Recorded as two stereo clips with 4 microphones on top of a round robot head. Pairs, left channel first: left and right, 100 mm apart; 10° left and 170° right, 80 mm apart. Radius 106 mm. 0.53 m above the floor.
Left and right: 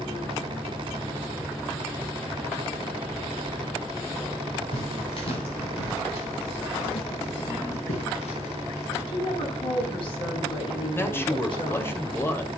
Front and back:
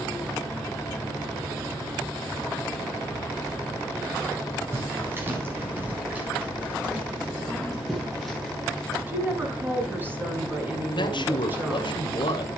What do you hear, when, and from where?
4.7 s footsteps: 130° left, 6 m; by 9.0 s 95° left, 6.5 m
9.1 s a woman speaking: 125° left, 6 m
10.9 s a man speaking: 25° left, 2 m